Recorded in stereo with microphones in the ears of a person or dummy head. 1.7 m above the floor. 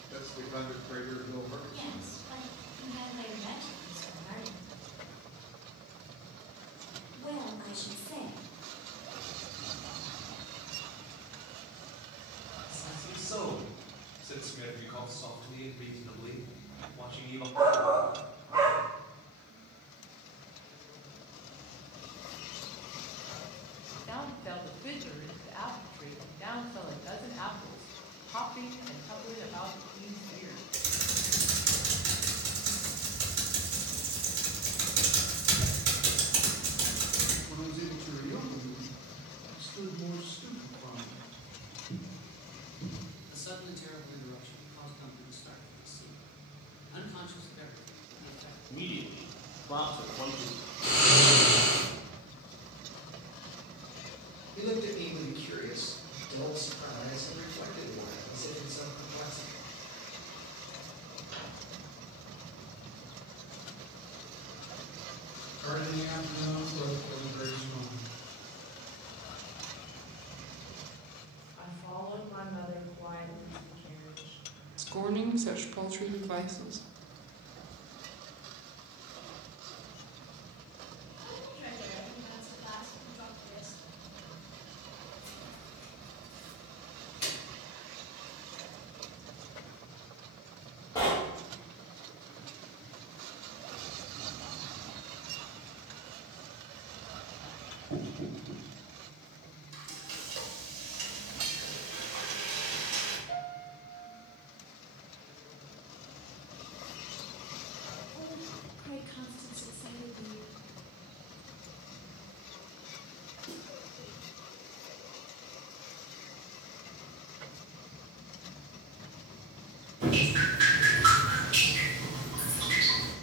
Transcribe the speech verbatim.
That's the kind of trader who works? Yes, but you have my invention, Mister Martin. Well, I should say. Precisely so, said Smerdyakov softly and reasonably, watching Ivan. Down fell the fidger into the apple tree, and down fell a dozen apples, hopping and tumbling about the queen's ear. When I was able to reopen, I stood more stupefied. A sudden and terrible interruption caused Duncan to start from the scene. Unconscious of everything, the effect. Immediately, prompted one to. He looked at me with a curious, dull surprise and reflected a while, as if in some perplexity. Early in the afternoon, both were very small. I followed my mother quietly to the carriage, scorning such paltry devices.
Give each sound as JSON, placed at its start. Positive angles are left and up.
{"t": 0.1, "sound": "a man speaking", "side_deg": 10, "distance_m": 1.0}
{"t": 1.7, "sound": "a woman speaking", "side_deg": 0, "distance_m": 1.7}
{"t": 7.1, "sound": "a woman speaking", "side_deg": 45, "distance_m": 1.1}
{"t": 12.6, "sound": "a man speaking", "side_deg": 30, "distance_m": 1.2}
{"t": 17.6, "sound": "a shout", "side_deg": -10, "distance_m": 0.6}
{"t": 24.1, "sound": "a woman speaking", "side_deg": 15, "distance_m": 0.6}
{"t": 30.7, "sound": "typing on a keyboard", "side_deg": -60, "distance_m": 1.5}
{"t": 37.5, "sound": "a man speaking", "side_deg": 30, "distance_m": 1.4}
{"t": 41.3, "sound": "footsteps", "side_deg": -15, "distance_m": 1.7}
{"t": 43.3, "sound": "a man speaking", "side_deg": 70, "distance_m": 1.0}
{"t": 48.7, "sound": "a man speaking", "side_deg": 20, "distance_m": 0.5}
{"t": 50.8, "sound": "snoring", "side_deg": 50, "distance_m": 1.3}
{"t": 54.5, "sound": "a man speaking", "side_deg": 50, "distance_m": 1.7}
{"t": 61.2, "sound": "a microwave", "side_deg": -55, "distance_m": 1.4}
{"t": 65.6, "sound": "a man speaking", "side_deg": 60, "distance_m": 1.6}
{"t": 71.6, "sound": "a woman speaking", "side_deg": 50, "distance_m": 1.6}
{"t": 74.8, "sound": "a woman speaking", "side_deg": -65, "distance_m": 0.5}
{"t": 81.2, "sound": "a woman speaking", "side_deg": 45, "distance_m": 0.9}
{"t": 85.2, "sound": "keys jangling", "side_deg": 30, "distance_m": 0.9}
{"t": 91.0, "sound": "knocking", "side_deg": 20, "distance_m": 0.8}
{"t": 97.9, "sound": "knocking", "side_deg": -75, "distance_m": 1.3}
{"t": 99.7, "sound": "frying", "side_deg": -75, "distance_m": 1.2}
{"t": 103.3, "sound": "a piano", "side_deg": 35, "distance_m": 1.4}
{"t": 108.1, "sound": "a woman speaking", "side_deg": 20, "distance_m": 0.6}
{"t": 113.5, "sound": "a snare drum", "side_deg": 20, "distance_m": 1.3}
{"t": 120.0, "sound": "dripping", "side_deg": -20, "distance_m": 0.8}